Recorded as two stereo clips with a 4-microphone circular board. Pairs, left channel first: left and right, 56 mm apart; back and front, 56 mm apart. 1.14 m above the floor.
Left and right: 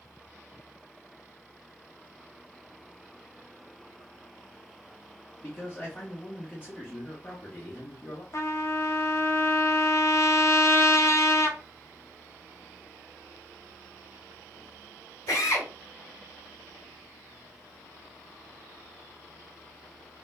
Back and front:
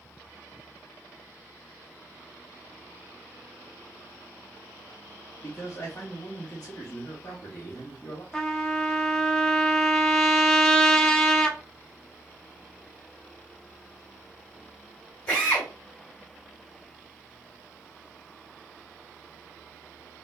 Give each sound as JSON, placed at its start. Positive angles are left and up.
{"t": 5.4, "sound": "a man speaking", "azimuth_deg": 150, "distance_m": 1.0}
{"t": 8.3, "sound": "a trumpet", "azimuth_deg": 105, "distance_m": 0.5}
{"t": 15.3, "sound": "a drill", "azimuth_deg": 115, "distance_m": 1.7}